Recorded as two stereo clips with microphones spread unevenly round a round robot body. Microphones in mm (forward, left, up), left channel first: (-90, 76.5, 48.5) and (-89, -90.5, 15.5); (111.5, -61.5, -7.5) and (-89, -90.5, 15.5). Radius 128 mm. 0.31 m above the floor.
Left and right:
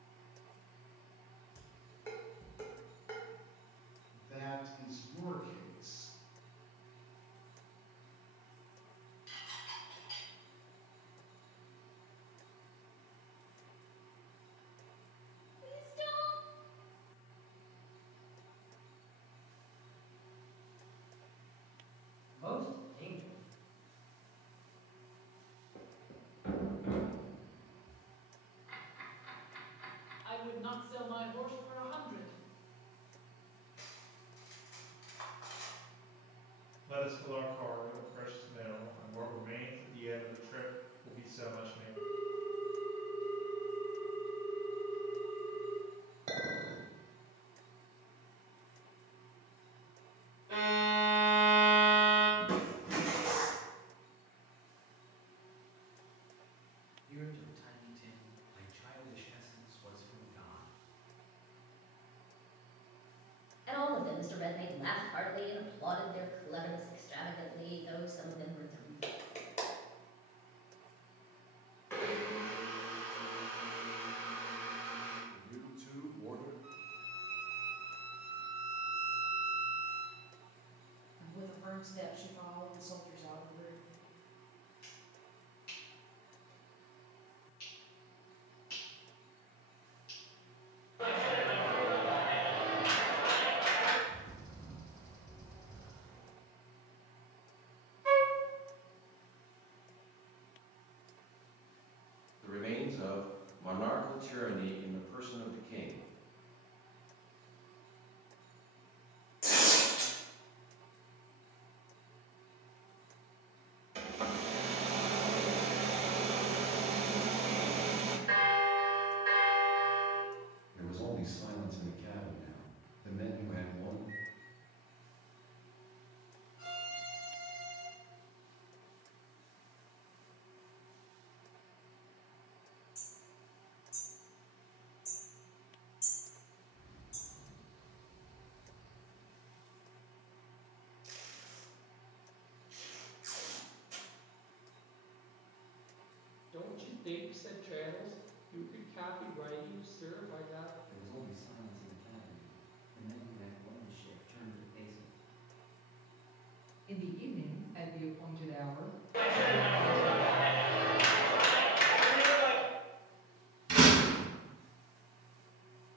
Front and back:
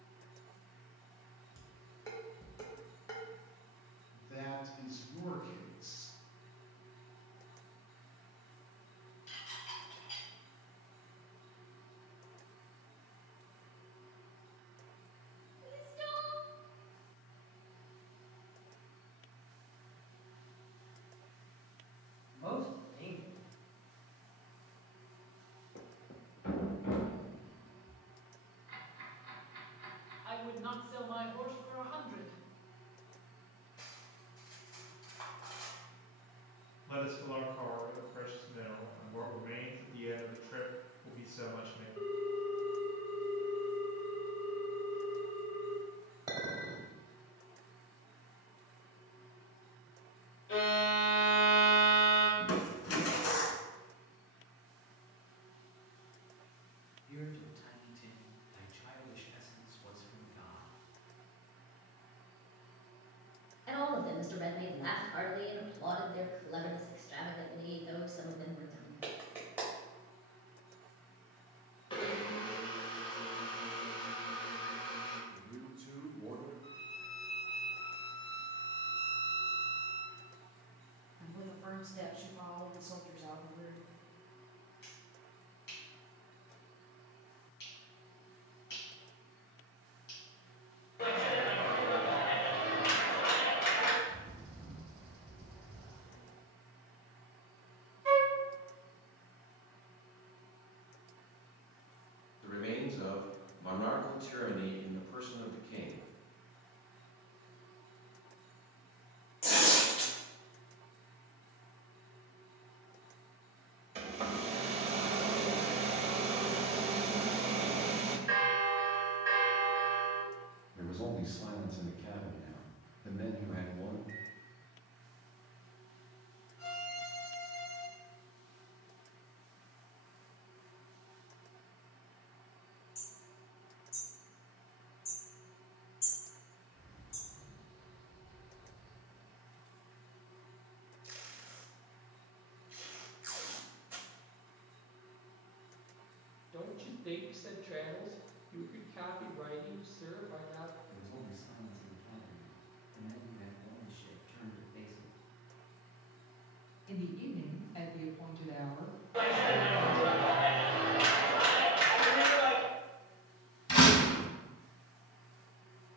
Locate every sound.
1.6 s dishes clattering: 10° left, 0.7 m
4.1 s a man speaking: 10° left, 1.3 m
9.3 s dishes clattering: 55° left, 1.2 m
15.6 s crying: 135° left, 0.6 m
22.3 s a man speaking: 30° left, 2.0 m
25.8 s a thud: 55° left, 0.7 m
28.7 s ticking: 175° right, 1.6 m
30.2 s a woman speaking: 105° left, 1.2 m
33.8 s cutlery clinking: 75° left, 0.8 m
36.9 s a man speaking: 65° right, 1.3 m
42.0 s a ringtone: straight ahead, 0.8 m
46.3 s a clink: 100° right, 1.0 m
50.5 s a violin: 15° right, 2.0 m
52.4 s crushing: straight ahead, 0.7 m
57.1 s a man speaking: 5° right, 1.1 m
63.7 s a woman speaking: 80° left, 1.6 m
69.0 s a clap: 105° left, 0.8 m
71.9 s a blender: 5° left, 0.7 m
75.3 s a man speaking: 135° right, 0.9 m
76.6 s a violin: 50° right, 0.6 m
81.2 s a woman speaking: 100° left, 1.6 m
84.8 s a finger snap: 45° left, 1.9 m
91.0 s a clap: 15° left, 1.2 m
94.0 s a bird: 165° left, 1.4 m
98.0 s a flute: 135° right, 1.1 m
102.4 s a man speaking: 10° left, 1.6 m
109.4 s tearing paper: 60° left, 1.0 m
114.0 s a hair dryer: 115° right, 0.6 m
118.3 s a bell: 100° right, 0.8 m
120.8 s a man speaking: 65° left, 1.4 m
124.1 s a microwave: 75° right, 1.1 m
126.6 s a violin: 90° left, 1.4 m
132.9 s hammering: 45° left, 1.0 m
136.7 s a bird: 100° left, 1.2 m
141.0 s tape being pulled: 85° right, 0.6 m
146.5 s a woman speaking: 85° left, 1.0 m
150.9 s a man speaking: 10° left, 1.7 m
156.9 s a woman speaking: 30° right, 1.9 m
159.1 s a clap: 120° left, 0.9 m
163.7 s a door slam: 45° right, 1.6 m